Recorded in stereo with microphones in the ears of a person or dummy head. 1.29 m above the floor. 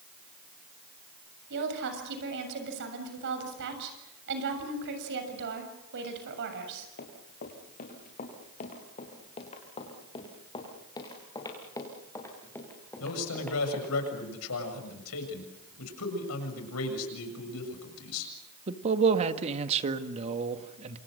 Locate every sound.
1.5 s a woman speaking: 70° right (ahead or behind), 7 m
7.0 s running footsteps: 55° left (ahead or behind), 5.5 m; by 13.9 s 5° left (ahead or behind), 7.5 m
13.0 s a man speaking: 85° left, 7 m
18.7 s a man speaking: 40° right (ahead or behind), 1.7 m